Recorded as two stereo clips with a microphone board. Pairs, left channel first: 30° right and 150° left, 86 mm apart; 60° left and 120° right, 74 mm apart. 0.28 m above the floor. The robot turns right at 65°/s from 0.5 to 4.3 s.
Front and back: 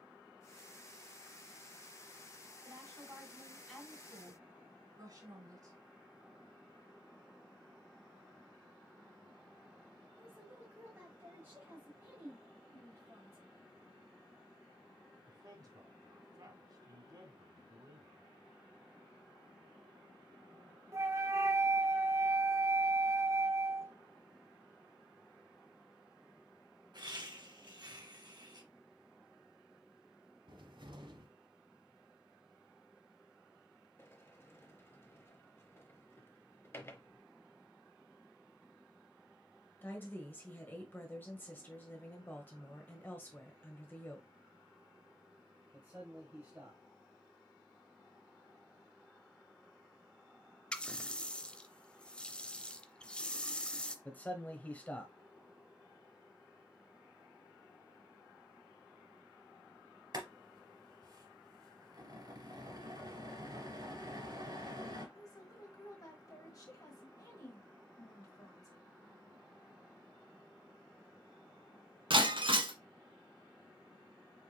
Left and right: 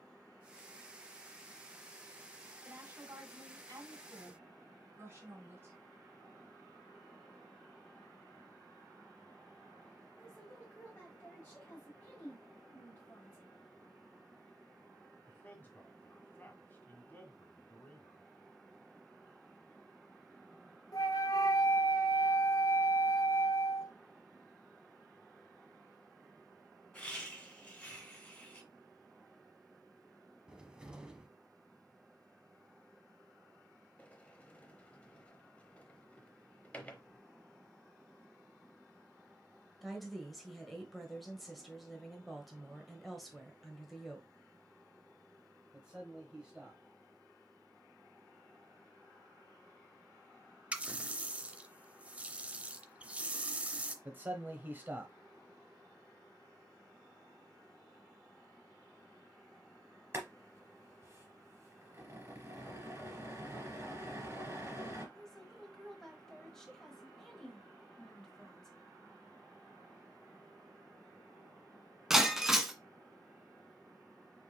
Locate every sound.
2.6 s a woman speaking: 175° left, 2.5 m; by 4.0 s 95° right, 2.5 m
4.1 s a woman speaking: 175° left, 3 m; by 5.8 s 170° right, 3 m
10.2 s a woman speaking: 110° left, 1.5 m
15.3 s a man speaking: 120° left, 1.7 m
20.9 s a flute: 95° left, 0.7 m
26.9 s laughter: 135° left, 3 m
30.5 s a cupboard door: 165° left, 0.9 m
34.0 s a sliding door: 5° left, 0.9 m
39.8 s a woman speaking: 30° right, 1.5 m
45.7 s a man speaking: straight behind, 1.7 m
50.7 s a running tap: 90° right, 0.6 m
54.0 s a man speaking: 85° right, 1.0 m
60.1 s boiling: 175° right, 3 m
65.2 s a woman speaking: 20° right, 1.5 m
72.1 s breaking glass: 155° left, 0.9 m